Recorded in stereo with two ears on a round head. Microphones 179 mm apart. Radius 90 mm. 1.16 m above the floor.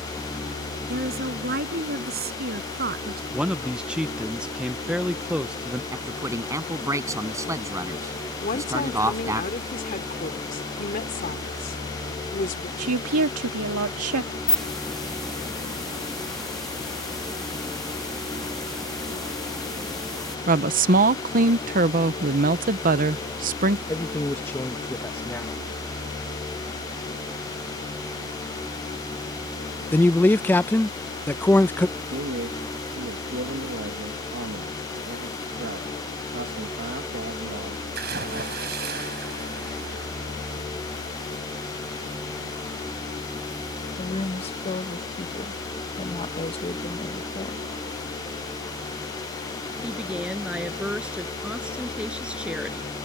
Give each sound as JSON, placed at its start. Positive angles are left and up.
{"t": 0.9, "sound": "a woman speaking", "side_deg": -50}
{"t": 3.3, "sound": "a man speaking", "side_deg": -5}
{"t": 5.9, "sound": "a man speaking", "side_deg": -15}
{"t": 8.4, "sound": "a woman speaking", "side_deg": 40}
{"t": 12.8, "sound": "a woman speaking", "side_deg": -85}
{"t": 14.5, "sound": "a hiss", "side_deg": 0}
{"t": 20.5, "sound": "a woman speaking", "side_deg": -40}
{"t": 23.9, "sound": "a man speaking", "side_deg": 15}
{"t": 29.9, "sound": "a man speaking", "side_deg": 10}
{"t": 32.0, "sound": "a man speaking", "side_deg": -60}
{"t": 38.0, "sound": "a splash", "side_deg": -50}
{"t": 44.0, "sound": "a woman speaking", "side_deg": 30}
{"t": 49.8, "sound": "a woman speaking", "side_deg": -5}